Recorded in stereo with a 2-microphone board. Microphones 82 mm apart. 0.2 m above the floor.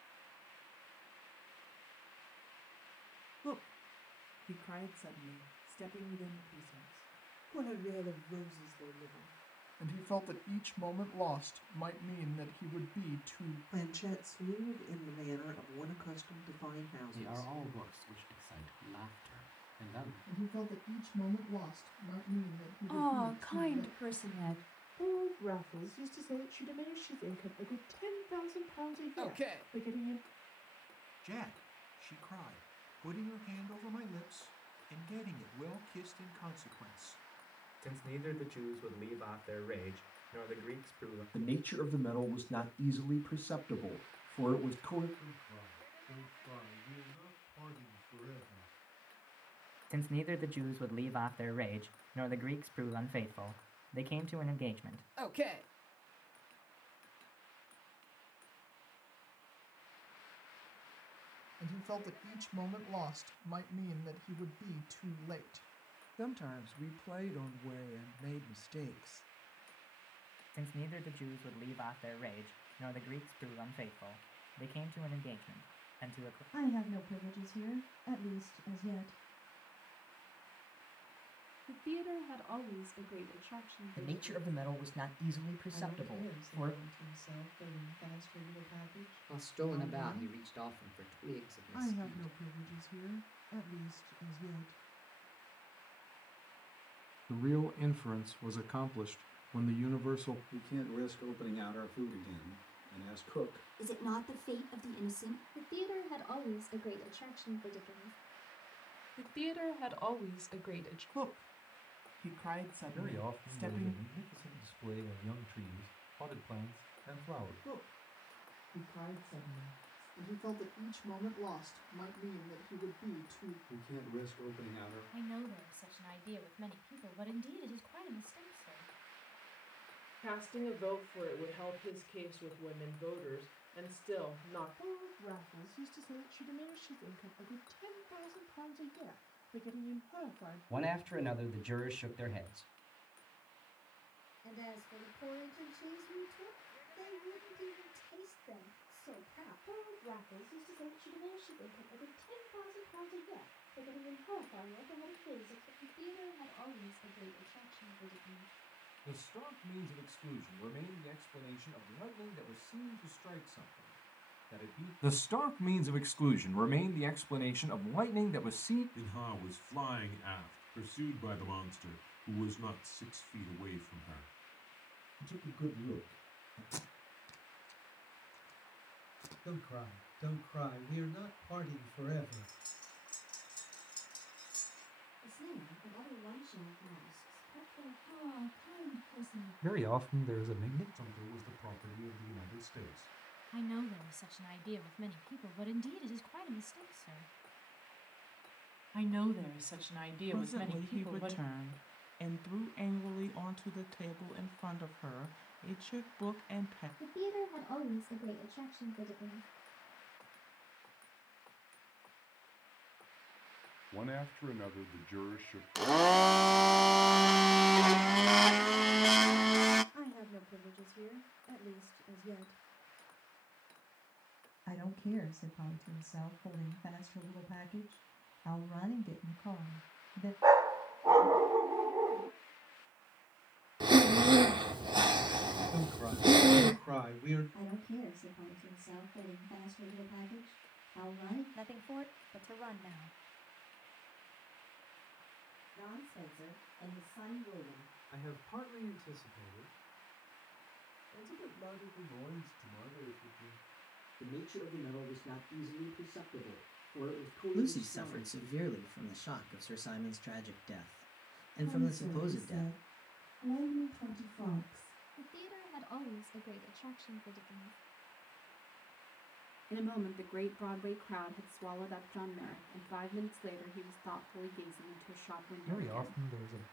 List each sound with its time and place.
3.4 s a woman speaking: 20° left (ahead or behind), 2.5 m; by 9.3 s 45° left (ahead or behind), 5.5 m
9.8 s a woman speaking: 25° left (ahead or behind), 1.3 m
13.7 s a woman speaking: 45° left (ahead or behind), 3 m
17.1 s a man speaking: 20° right (ahead or behind), 1.9 m
20.3 s a woman speaking: 60° left (ahead or behind), 8.5 m
22.9 s a woman speaking: 20° left (ahead or behind), 1.1 m
25.0 s a woman speaking: 40° left (ahead or behind), 5 m
29.2 s a man speaking: 10° right (ahead or behind), 1.0 m
31.2 s a man speaking: 5° right (ahead or behind), 2 m
37.8 s a man speaking: 5° right (ahead or behind), 3.5 m
41.3 s a man speaking: 25° left (ahead or behind), 1.4 m
45.2 s a man speaking: 5° left (ahead or behind), 3.5 m
49.9 s a man speaking: 20° right (ahead or behind), 1.3 m
55.2 s a man speaking: 15° right (ahead or behind), 1.0 m
61.6 s a woman speaking: 45° right (ahead or behind), 1.3 m
66.2 s a woman speaking: 5° left (ahead or behind), 1.0 m
70.5 s a man speaking: 25° left (ahead or behind), 1.2 m
76.5 s a woman speaking: 40° left (ahead or behind), 1.4 m
81.7 s a woman speaking: 25° right (ahead or behind), 2.5 m
84.0 s a man speaking: 15° right (ahead or behind), 1.3 m
85.7 s a woman speaking: 75° left (ahead or behind), 5 m
89.3 s a man speaking: 5° right (ahead or behind), 3.5 m
91.7 s a woman speaking: 40° left (ahead or behind), 1.6 m
97.3 s a man speaking: 15° right (ahead or behind), 1.6 m
100.5 s a man speaking: 70° left (ahead or behind), 6 m
103.8 s a woman speaking: 60° left (ahead or behind), 3 m
105.5 s a woman speaking: 50° left (ahead or behind), 4 m
109.2 s a woman speaking: 10° left (ahead or behind), 1.1 m
111.2 s a woman speaking: 20° right (ahead or behind), 1.6 m
112.9 s a man speaking: 20° right (ahead or behind), 1.4 m
117.7 s a woman speaking: 70° left (ahead or behind), 4 m
120.2 s a woman speaking: 60° left (ahead or behind), 3 m
123.7 s a man speaking: 80° left, 7.5 m
125.1 s a woman speaking: 20° right (ahead or behind), 1.6 m
130.2 s a woman speaking: 20° left (ahead or behind), 4.5 m
134.8 s a woman speaking: 55° left (ahead or behind), 3.5 m
140.7 s a man speaking: 10° right (ahead or behind), 1.6 m
144.4 s a woman speaking: 50° left (ahead or behind), 5.5 m
149.7 s a woman speaking: 80° left, 7.5 m
155.8 s a woman speaking: 65° left (ahead or behind), 7.5 m
159.1 s a man speaking: 45° left (ahead or behind), 4.5 m
165.0 s a man speaking: 30° left (ahead or behind), 1.3 m
168.9 s a man speaking: 35° left (ahead or behind), 2 m
175.2 s a man speaking: 65° left (ahead or behind), 6.5 m
176.7 s tape being pulled: 35° left (ahead or behind), 1.1 m
179.4 s a man speaking: 60° left (ahead or behind), 4.5 m
182.3 s cutlery clinking: 80° left, 5.5 m
185.2 s a woman speaking: 60° left (ahead or behind), 6.5 m
188.1 s a woman speaking: 65° left (ahead or behind), 7 m
189.6 s a man speaking: 10° right (ahead or behind), 1.0 m
190.9 s a man speaking: 45° right (ahead or behind), 2.5 m
193.5 s a woman speaking: 5° left (ahead or behind), 1.5 m
198.9 s a woman speaking: 15° right (ahead or behind), 1.6 m
200.3 s a woman speaking: 10° left (ahead or behind), 1.2 m
207.0 s a woman speaking: 45° left (ahead or behind), 2.5 m
213.9 s a man speaking: 20° left (ahead or behind), 1.0 m
215.8 s a blender: centre (ahead or behind), 0.6 m
219.9 s a woman speaking: 30° left (ahead or behind), 4 m
224.7 s a woman speaking: 35° left (ahead or behind), 1.4 m
230.4 s a dog barking: 45° right (ahead or behind), 0.6 m
233.8 s breathing: 70° right (ahead or behind), 1.0 m
235.7 s a man speaking: 10° right (ahead or behind), 3 m
237.5 s a woman speaking: 75° left (ahead or behind), 8 m
241.6 s a woman speaking: 20° right (ahead or behind), 1.0 m
245.8 s a woman speaking: 75° left (ahead or behind), 6 m
248.1 s a man speaking: 60° left (ahead or behind), 3 m
251.1 s a man speaking: 65° left (ahead or behind), 5.5 m
254.2 s a man speaking: 60° left (ahead or behind), 2.5 m
257.5 s a man speaking: 55° left (ahead or behind), 2 m
261.6 s a woman speaking: 60° left (ahead or behind), 6 m
265.2 s a woman speaking: 55° left (ahead or behind), 2.0 m
269.7 s a woman speaking: 30° left (ahead or behind), 3 m
275.7 s a man speaking: 45° right (ahead or behind), 1.5 m